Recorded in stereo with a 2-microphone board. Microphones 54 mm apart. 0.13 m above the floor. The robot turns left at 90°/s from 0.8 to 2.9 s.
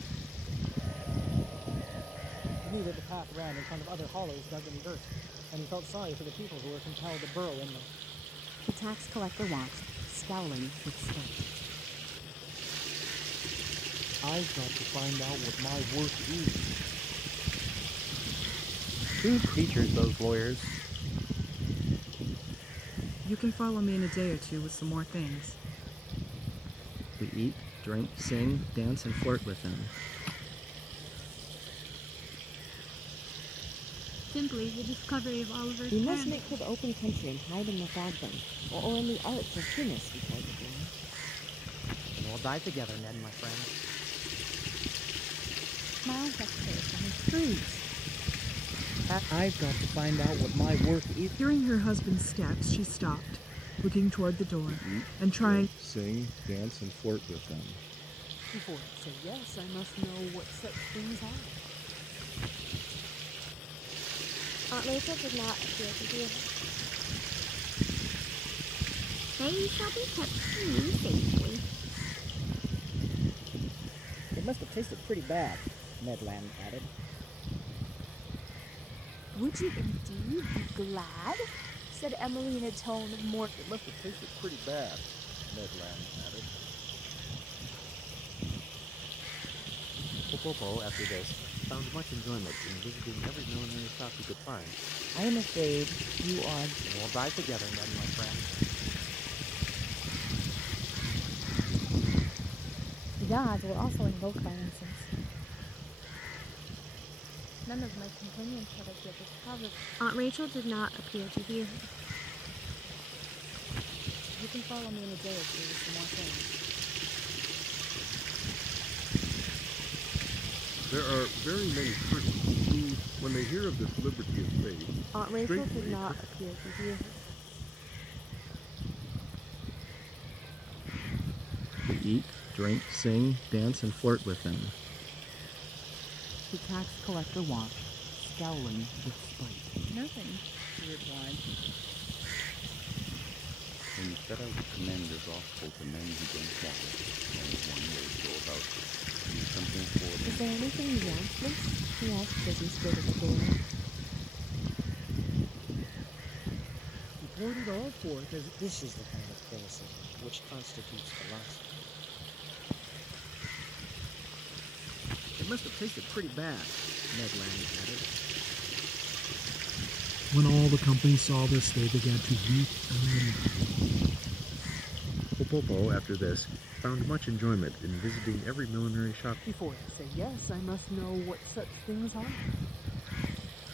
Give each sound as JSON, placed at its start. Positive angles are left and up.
{"t": 2.6, "sound": "a man speaking", "side_deg": -65}
{"t": 8.7, "sound": "a woman speaking", "side_deg": -65}
{"t": 14.2, "sound": "a man speaking", "side_deg": -70}
{"t": 19.1, "sound": "a man speaking", "side_deg": 10}
{"t": 23.2, "sound": "a woman speaking", "side_deg": 15}
{"t": 27.2, "sound": "a man speaking", "side_deg": 5}
{"t": 30.3, "sound": "tapping", "side_deg": 30}
{"t": 34.3, "sound": "a woman speaking", "side_deg": 15}
{"t": 35.9, "sound": "a woman speaking", "side_deg": 65}
{"t": 42.2, "sound": "a man speaking", "side_deg": 45}
{"t": 46.0, "sound": "a woman speaking", "side_deg": 25}
{"t": 47.3, "sound": "a woman speaking", "side_deg": -85}
{"t": 49.3, "sound": "a man speaking", "side_deg": -35}
{"t": 51.4, "sound": "a woman speaking", "side_deg": 20}
{"t": 54.7, "sound": "a man speaking", "side_deg": 0}
{"t": 58.5, "sound": "a woman speaking", "side_deg": 75}
{"t": 64.7, "sound": "a woman speaking", "side_deg": 40}
{"t": 69.4, "sound": "a woman speaking", "side_deg": -30}
{"t": 74.4, "sound": "a man speaking", "side_deg": -50}
{"t": 79.3, "sound": "a woman speaking", "side_deg": 0}
{"t": 83.6, "sound": "a man speaking", "side_deg": -85}
{"t": 90.3, "sound": "a man speaking", "side_deg": 55}
{"t": 95.2, "sound": "a woman speaking", "side_deg": -20}
{"t": 96.9, "sound": "a man speaking", "side_deg": 65}
{"t": 103.2, "sound": "a woman speaking", "side_deg": 40}
{"t": 107.7, "sound": "a woman speaking", "side_deg": 55}
{"t": 110.0, "sound": "a woman speaking", "side_deg": 5}
{"t": 114.4, "sound": "a woman speaking", "side_deg": -40}
{"t": 120.9, "sound": "a man speaking", "side_deg": 25}
{"t": 125.1, "sound": "a woman speaking", "side_deg": -25}
{"t": 131.9, "sound": "a man speaking", "side_deg": -15}
{"t": 136.5, "sound": "a woman speaking", "side_deg": 30}
{"t": 139.9, "sound": "a woman speaking", "side_deg": -30}
{"t": 144.0, "sound": "a man speaking", "side_deg": 30}
{"t": 150.3, "sound": "a woman speaking", "side_deg": -65}
{"t": 157.2, "sound": "a woman speaking", "side_deg": -20}
{"t": 158.6, "sound": "a man speaking", "side_deg": 0}
{"t": 165.4, "sound": "a man speaking", "side_deg": -10}
{"t": 170.3, "sound": "a man speaking", "side_deg": -20}
{"t": 175.4, "sound": "a man speaking", "side_deg": 25}
{"t": 179.5, "sound": "a woman speaking", "side_deg": 35}